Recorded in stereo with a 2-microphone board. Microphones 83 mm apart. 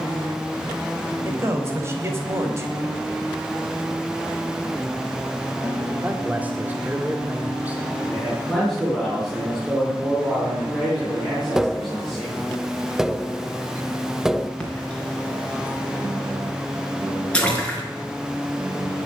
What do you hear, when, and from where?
1.2 s a man speaking: 30° right (ahead or behind), 3.5 m
6.0 s a man speaking: 20° right (ahead or behind), 1.7 m
8.0 s a man speaking: centre (ahead or behind), 9 m
11.6 s tapping: 5° right (ahead or behind), 0.7 m
14.6 s a splash: 10° left (ahead or behind), 4 m